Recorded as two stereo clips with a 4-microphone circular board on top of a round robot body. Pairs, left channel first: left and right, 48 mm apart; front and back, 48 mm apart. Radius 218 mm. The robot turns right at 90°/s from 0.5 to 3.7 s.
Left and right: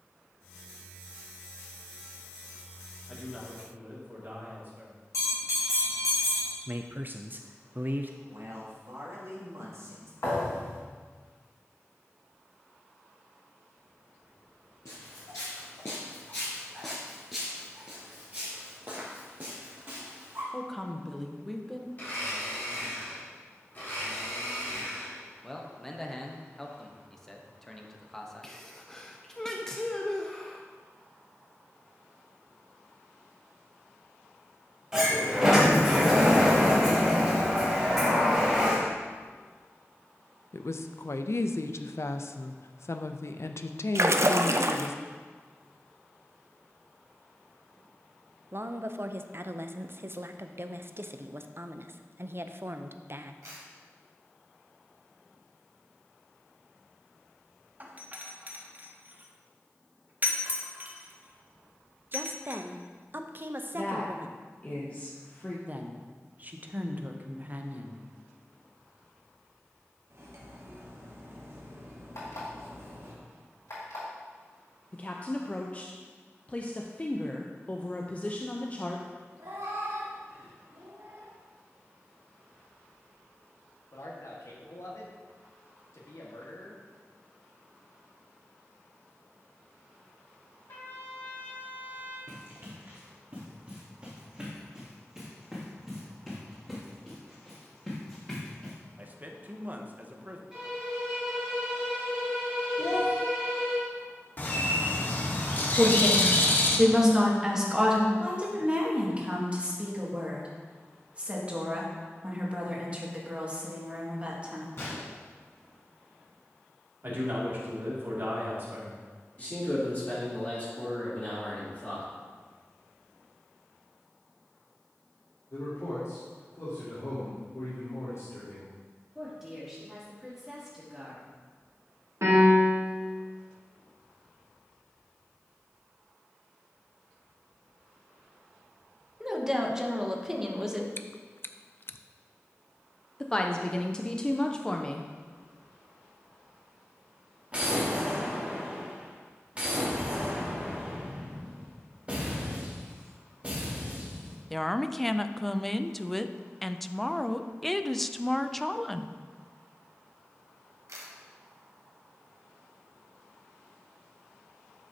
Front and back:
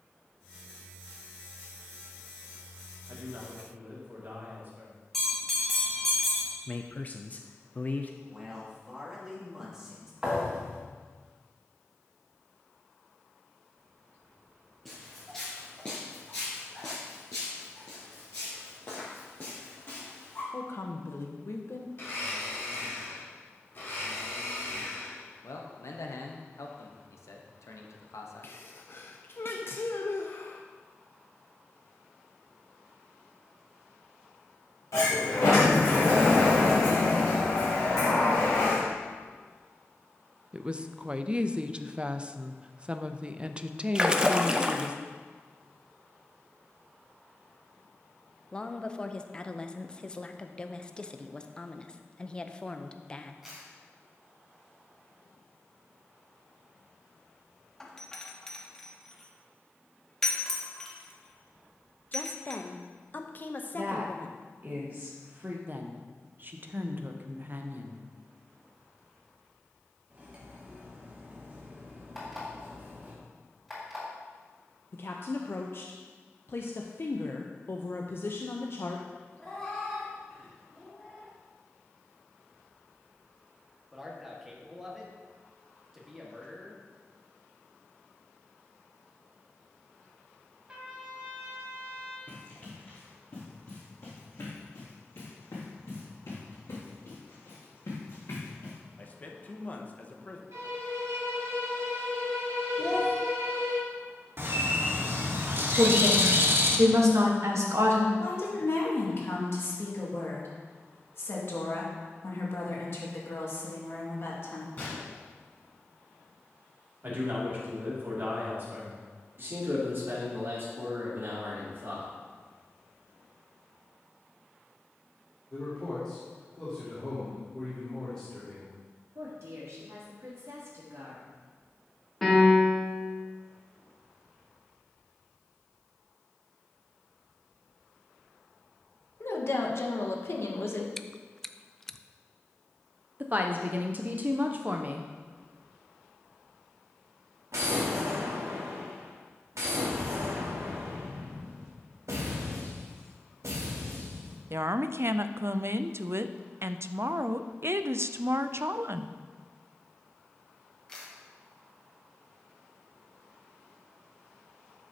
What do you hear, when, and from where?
3.1 s a man speaking: 170° left, 1.7 m; by 5.0 s 135° right, 1.7 m
5.1 s a bell: 85° left, 1.3 m
6.7 s a man speaking: 45° right, 0.5 m
8.2 s a man speaking: 100° right, 2.5 m
10.2 s a thud: 110° left, 2.5 m
14.8 s footsteps: 90° left, 1.3 m; by 20.4 s 45° right, 2.5 m
20.5 s a woman speaking: 5° left, 1.2 m
22.0 s a blender: 40° left, 3.5 m
25.4 s a man speaking: 10° left, 1.0 m
28.4 s a sneeze: 10° left, 0.7 m
34.9 s a sliding door: 10° right, 1.4 m
40.5 s a woman speaking: 115° left, 0.6 m
44.0 s a splash: 110° right, 0.6 m
48.5 s a woman speaking: 65° right, 0.7 m
53.4 s a camera shutter: 95° right, 1.7 m
57.8 s a doorbell: 70° right, 1.5 m
62.1 s a woman speaking: 45° right, 0.8 m
63.7 s a woman speaking: 140° left, 1.3 m
65.7 s a woman speaking: 140° right, 1.0 m
70.1 s cutlery clinking: 120° right, 1.3 m
72.2 s an alarm clock: 90° left, 3.5 m
74.9 s a woman speaking: 30° left, 0.8 m
79.4 s a cat meowing: 75° right, 1.9 m
83.9 s a man speaking: 95° left, 1.6 m
90.7 s a trumpet: 115° left, 2.5 m
92.3 s running footsteps: 55° right, 2.5 m; by 98.8 s 25° left, 4.5 m
99.0 s a man speaking: 45° right, 1.2 m
100.5 s a violin: 170° right, 2 m
102.8 s a child speaking: 80° left, 1.0 m
104.4 s a bird: 145° left, 1.2 m
105.8 s a woman speaking: 170° right, 1.4 m
108.2 s a woman speaking: 25° right, 2 m
114.8 s a gunshot: 55° left, 1.8 m
117.0 s a man speaking: 135° right, 2.5 m
119.4 s a man speaking: 150° left, 2.5 m
125.5 s a man speaking: 75° left, 4 m
129.2 s a woman speaking: 170° right, 2.5 m
132.2 s a piano: 85° right, 2.5 m
139.2 s a woman speaking: 15° right, 1.4 m
141.0 s chewing: 80° left, 0.6 m
143.2 s a woman speaking: 155° left, 0.8 m
147.5 s an explosion: 155° right, 1.0 m
154.5 s a woman speaking: 175° left, 0.5 m
160.9 s a camera shutter: 70° right, 1.3 m